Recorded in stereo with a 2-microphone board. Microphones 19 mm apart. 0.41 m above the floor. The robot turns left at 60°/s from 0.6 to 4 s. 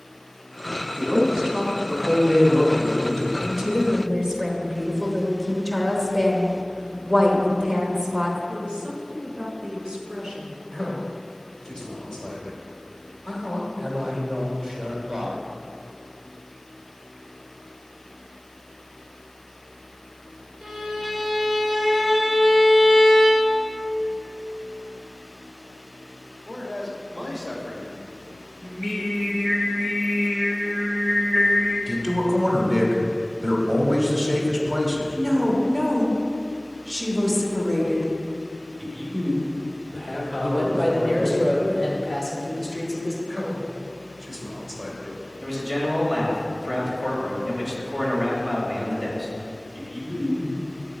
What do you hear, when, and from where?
0.8 s a woman speaking: 85° right, 1.1 m; by 3.3 s 125° left, 1.1 m
3.4 s a woman speaking: 30° right, 0.9 m; by 8.4 s 70° right, 0.9 m
8.5 s a woman speaking: 50° right (ahead or behind), 1.3 m
10.7 s a man speaking: 25° left (ahead or behind), 0.9 m
13.8 s a man speaking: 25° right (ahead or behind), 1.5 m
15.1 s a man speaking: 30° right (ahead or behind), 1.2 m
20.6 s a violin: 15° right (ahead or behind), 1.9 m
26.4 s a man speaking: 5° left (ahead or behind), 1.2 m
28.6 s singing: 30° left (ahead or behind), 0.7 m
31.9 s a man speaking: 30° right (ahead or behind), 0.9 m
35.1 s a woman speaking: 5° right (ahead or behind), 0.9 m
38.8 s a man speaking: 20° left (ahead or behind), 1.7 m
40.4 s a man speaking: 10° left (ahead or behind), 0.9 m
43.2 s a man speaking: 30° right (ahead or behind), 1.4 m
45.4 s a man speaking: 5° right (ahead or behind), 1.5 m
49.7 s a man speaking: 20° left (ahead or behind), 1.1 m